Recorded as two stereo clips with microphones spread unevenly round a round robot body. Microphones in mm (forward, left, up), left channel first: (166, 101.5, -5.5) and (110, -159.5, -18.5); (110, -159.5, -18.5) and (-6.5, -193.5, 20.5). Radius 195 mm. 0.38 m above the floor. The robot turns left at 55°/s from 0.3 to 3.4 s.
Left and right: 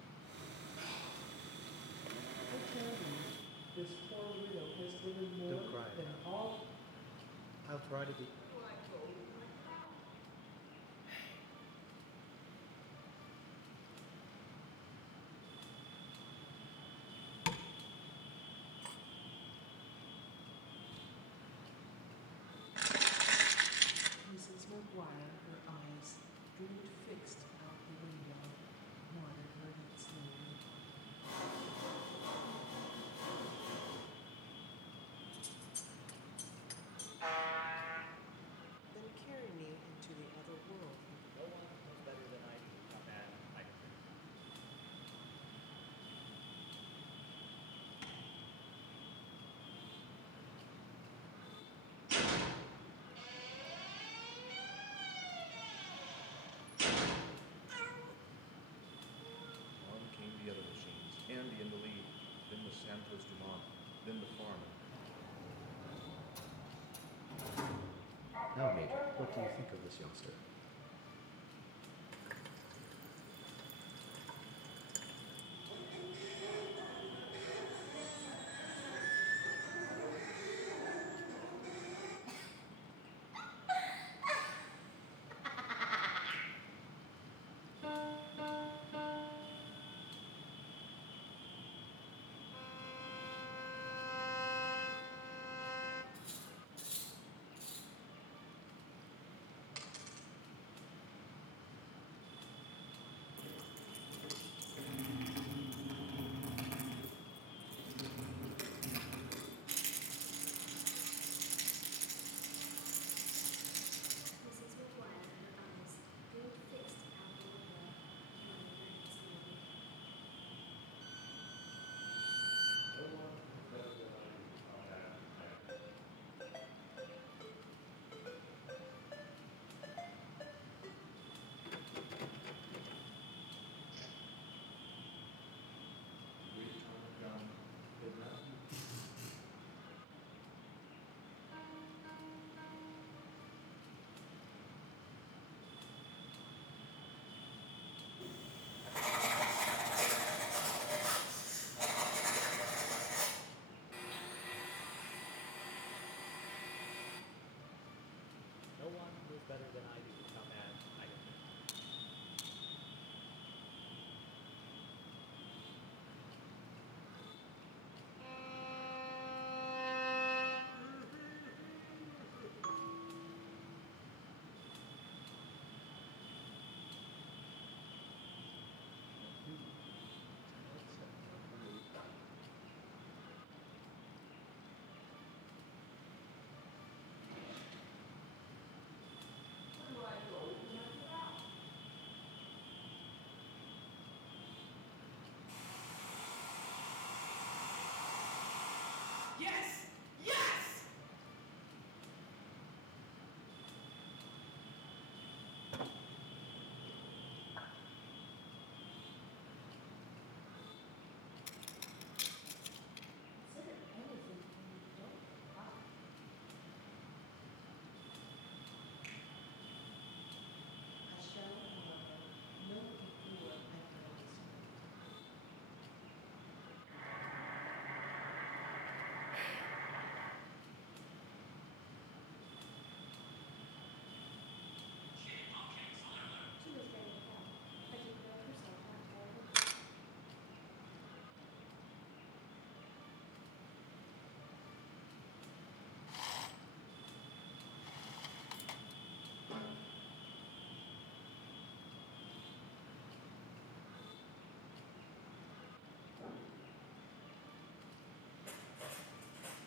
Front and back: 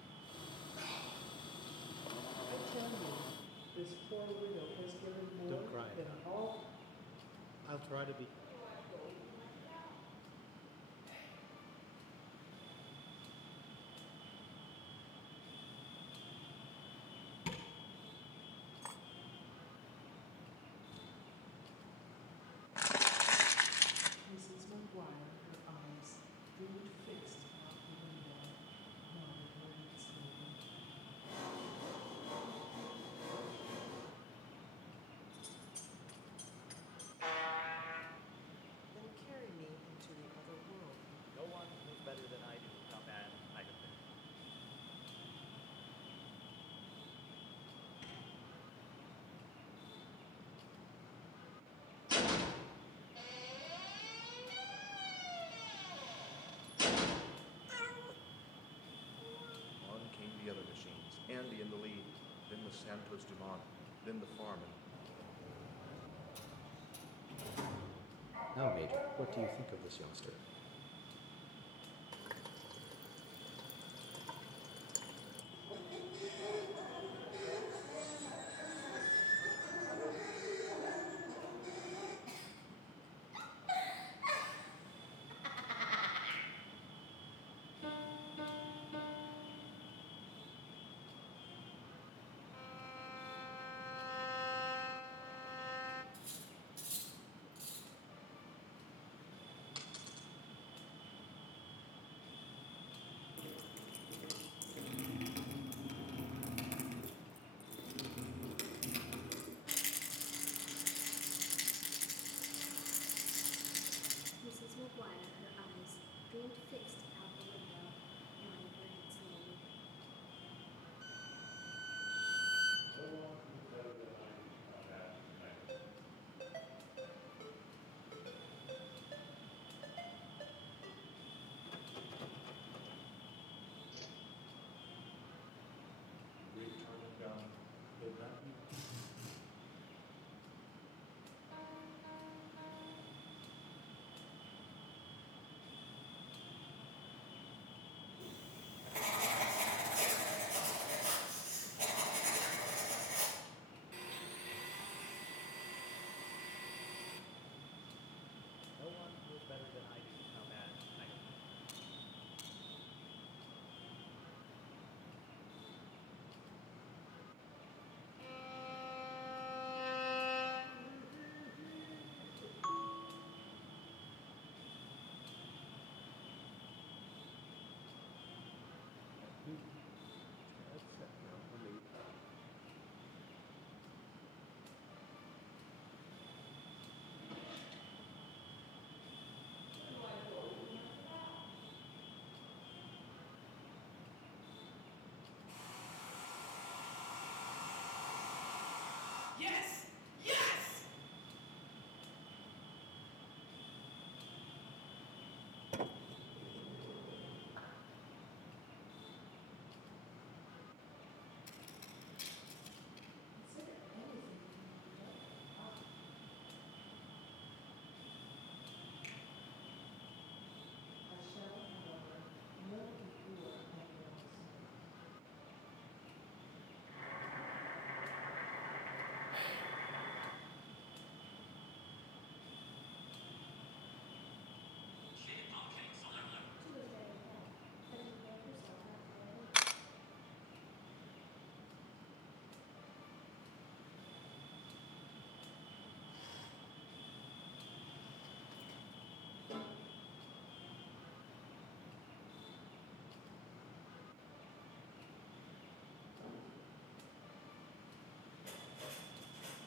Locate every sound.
0.8 s breathing: 95° right, 6 m; by 1.2 s 120° right, 6 m
2.5 s a woman speaking: 120° right, 1.5 m; by 6.5 s 170° right, 1.5 m
5.5 s a man speaking: 140° right, 0.8 m
8.4 s a woman speaking: 110° left, 4 m
11.1 s whispering: 45° left, 1.2 m
17.5 s tapping: 75° left, 1.3 m
18.8 s cutlery clinking: 80° right, 0.7 m
20.9 s crumpling: 50° right, 1.1 m
24.3 s a woman speaking: 130° left, 1.6 m
31.2 s sawing: 95° left, 8.5 m
35.3 s scissors: 85° left, 1.4 m
37.2 s a buzzer: 155° right, 5 m
38.9 s a woman speaking: 55° left, 1.0 m
41.3 s a man speaking: 70° right, 1.8 m
48.0 s tapping: 95° left, 3.5 m
52.1 s a door slam: 105° right, 5.5 m
57.7 s a cat meowing: 85° right, 1.1 m
59.8 s a man speaking: 60° right, 1.4 m
64.9 s a sliding door: 155° left, 2 m
68.5 s a man speaking: 130° right, 0.9 m
72.1 s a running tap: 90° right, 0.8 m
75.5 s a squeak: 110° right, 5 m
82.3 s a giggle: 175° right, 2.5 m
87.8 s a piano: 165° right, 3 m
92.5 s a violin: straight ahead, 1.1 m
96.1 s cutlery clinking: straight behind, 2.5 m
99.8 s a dropped coin: 120° right, 3.5 m
103.4 s dripping: 145° right, 2.5 m
109.7 s a rattle: 75° right, 1.6 m
114.4 s a woman speaking: 95° right, 5 m
121.0 s a violin: 95° right, 4.5 m
122.9 s a man speaking: 130° left, 6 m
125.7 s a ringtone: 165° left, 1.4 m
131.7 s a rattle: 25° left, 1.0 m
133.9 s a whoosh: 125° right, 1.4 m
136.4 s a man speaking: 130° right, 7 m
138.7 s a drill: 140° left, 8 m
141.5 s a piano: 160° right, 3.5 m
148.2 s writing: 175° right, 3 m
153.9 s a blender: 170° left, 0.9 m
158.7 s a man speaking: 30° left, 0.9 m
161.7 s a squeak: 120° left, 1.1 m
168.2 s a violin: straight behind, 3 m
170.7 s laughter: 60° left, 3.5 m
172.6 s a bell: 70° right, 3 m
179.2 s a man speaking: 75° right, 1.3 m
181.9 s knocking: 140° left, 7.5 m
187.1 s a drawer: 120° right, 4.5 m
189.8 s a woman speaking: 170° left, 4 m
195.5 s a hair dryer: 145° left, 6.5 m
199.4 s a shout: 145° right, 3.5 m
205.7 s a sliding door: 130° right, 0.5 m
207.6 s a clap: 160° left, 2.5 m
211.5 s a crack: 65° left, 2 m
213.4 s a woman speaking: 175° left, 7.5 m
219.0 s a finger snap: 135° right, 5.5 m
221.1 s a woman speaking: 105° left, 6 m
226.9 s boiling: 145° right, 6 m
229.3 s whispering: 120° right, 0.9 m
235.2 s whispering: 120° right, 8.5 m
236.6 s a woman speaking: 135° left, 4.5 m
239.5 s a camera shutter: 70° right, 0.9 m
246.1 s a rattle: 75° left, 0.6 m
249.5 s a snare drum: 165° right, 8 m
256.1 s a piano: 170° left, 8.5 m
258.4 s cutlery clinking: 175° left, 4 m